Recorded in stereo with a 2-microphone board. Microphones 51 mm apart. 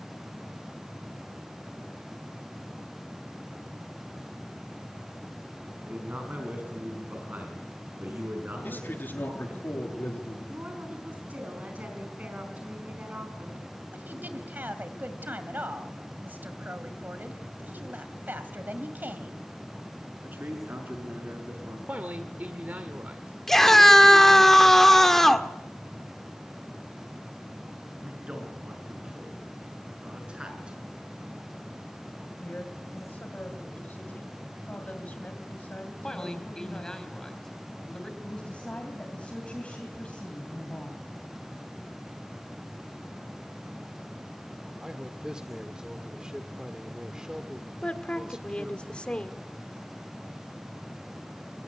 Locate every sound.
5.8 s a man speaking: 35° right (ahead or behind), 4 m
8.6 s a man speaking: 45° left (ahead or behind), 8 m
10.5 s a woman speaking: 35° right (ahead or behind), 5 m
13.9 s a woman speaking: 40° right (ahead or behind), 2 m
20.2 s a man speaking: 40° right (ahead or behind), 7 m
21.9 s a man speaking: 35° right (ahead or behind), 1.4 m
23.5 s a scream: 10° left (ahead or behind), 1.3 m
28.0 s a man speaking: 20° right (ahead or behind), 6 m
32.4 s a woman speaking: 35° left (ahead or behind), 2 m
36.0 s a man speaking: 15° left (ahead or behind), 3 m
38.2 s a woman speaking: 25° left (ahead or behind), 2.5 m
44.8 s a man speaking: 15° right (ahead or behind), 1.4 m
47.8 s a woman speaking: 25° left (ahead or behind), 1.5 m